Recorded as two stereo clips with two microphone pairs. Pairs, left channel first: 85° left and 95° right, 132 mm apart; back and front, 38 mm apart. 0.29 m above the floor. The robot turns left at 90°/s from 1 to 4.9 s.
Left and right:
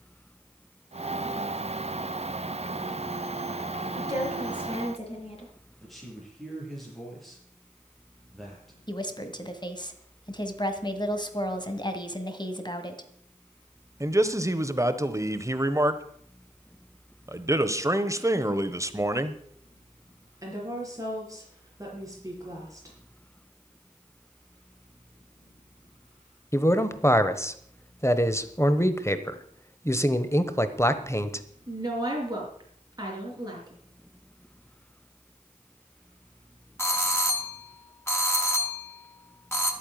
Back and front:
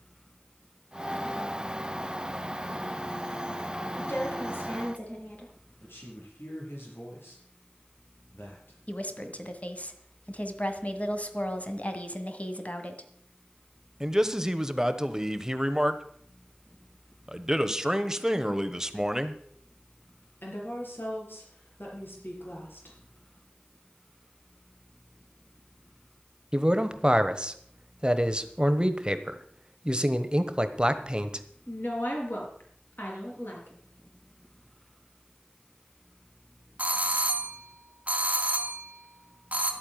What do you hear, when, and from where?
4.0 s a woman speaking: 145° right, 5.5 m; by 5.5 s 130° left, 5.5 m
5.8 s a man speaking: 175° left, 6.5 m
8.9 s a woman speaking: 135° left, 1.8 m
14.0 s a man speaking: 55° right, 1.0 m
20.4 s a woman speaking: 160° right, 5 m
26.5 s a man speaking: 35° left, 1.1 m
31.7 s a woman speaking: 155° right, 5.5 m
36.8 s a doorbell: 20° left, 2 m